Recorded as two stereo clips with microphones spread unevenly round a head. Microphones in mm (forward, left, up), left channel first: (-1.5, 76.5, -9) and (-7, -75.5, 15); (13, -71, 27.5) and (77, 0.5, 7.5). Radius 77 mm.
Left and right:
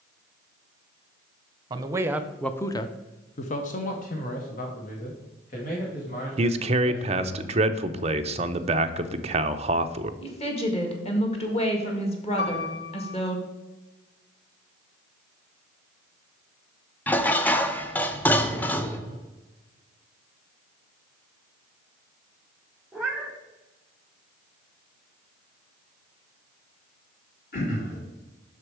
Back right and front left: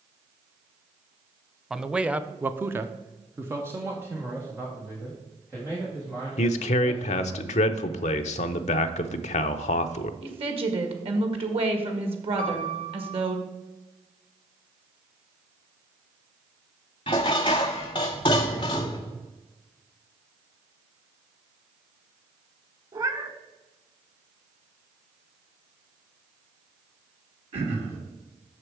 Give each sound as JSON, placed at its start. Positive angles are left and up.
{"t": 1.7, "sound": "a man speaking", "azimuth_deg": -25, "distance_m": 0.8}
{"t": 6.4, "sound": "a man speaking", "azimuth_deg": -145, "distance_m": 0.5}
{"t": 10.2, "sound": "a woman speaking", "azimuth_deg": 35, "distance_m": 1.7}
{"t": 12.4, "sound": "a piano", "azimuth_deg": 95, "distance_m": 3.5}
{"t": 17.1, "sound": "dishes clattering", "azimuth_deg": 170, "distance_m": 0.5}
{"t": 22.9, "sound": "a cat meowing", "azimuth_deg": -5, "distance_m": 1.0}
{"t": 27.5, "sound": "throat clearing", "azimuth_deg": 55, "distance_m": 3.0}